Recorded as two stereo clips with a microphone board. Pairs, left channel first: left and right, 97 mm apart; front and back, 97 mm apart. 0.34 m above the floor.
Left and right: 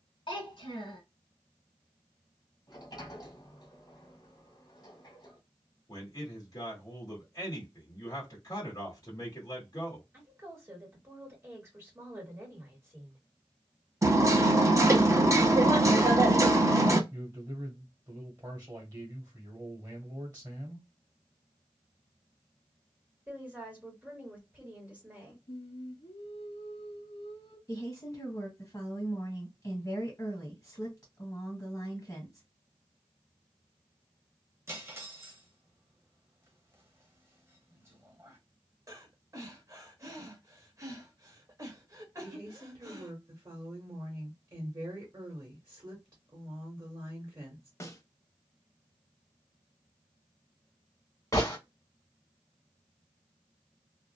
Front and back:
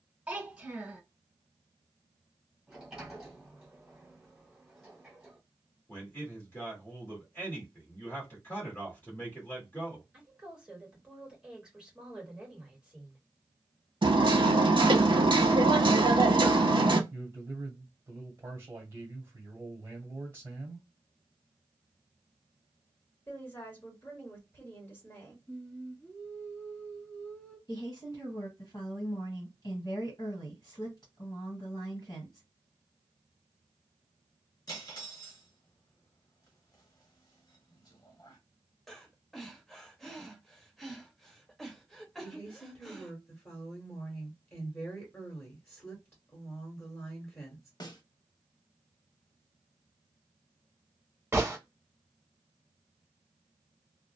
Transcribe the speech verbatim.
Actor. When it has got hold of anything, you have to cut it off to make it let go. I think also that the boiled eggs were smaller than any I had seen. You have delivered the little parcel I gave you for your old landlord, Sam? Billy's eyes were brimming with pity and dismay. He hastened to work the following morning, and very early slipped along the line fence. He hastened to work the following morning, and very early slipped along the line fence.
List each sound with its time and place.
0.3 s a child speaking: 105° left, 1.4 m
2.7 s a sliding door: 100° left, 1.7 m
5.9 s a man speaking: 60° left, 1.4 m
10.1 s a woman speaking: 110° right, 1.5 m
14.0 s hammering: 145° right, 0.6 m
17.1 s a man speaking: 135° right, 1.4 m
23.3 s a woman speaking: 40° right, 1.4 m
25.5 s singing: 75° left, 0.8 m
27.7 s a woman speaking: 30° left, 1.7 m
34.7 s cutlery clinking: 35° right, 1.1 m
38.9 s breathing: 85° right, 0.8 m
42.2 s a woman speaking: 60° right, 1.3 m
47.8 s a snare drum: 35° left, 0.7 m
51.3 s a gunshot: 125° left, 1.2 m